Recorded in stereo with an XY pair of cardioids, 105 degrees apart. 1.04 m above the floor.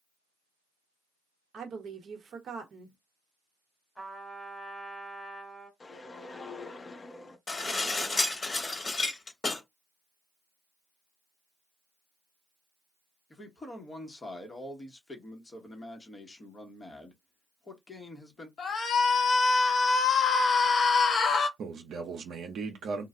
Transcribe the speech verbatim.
I believe you've forgotten. If we put on one side all these figments of an imagination run mad, what gain has been... Those devils may indeed cut him.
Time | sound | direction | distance
1.5 | a woman speaking | 50° right | 0.9 m
4.0 | a trumpet | 5° left | 1.7 m
5.8 | a whoosh | 35° left | 0.7 m
7.5 | dishes clattering | 35° left | 1.4 m
13.3 | a man speaking | 25° left | 1.2 m
18.6 | a shout | 55° left | 1.0 m
21.6 | a man speaking | 65° right | 0.7 m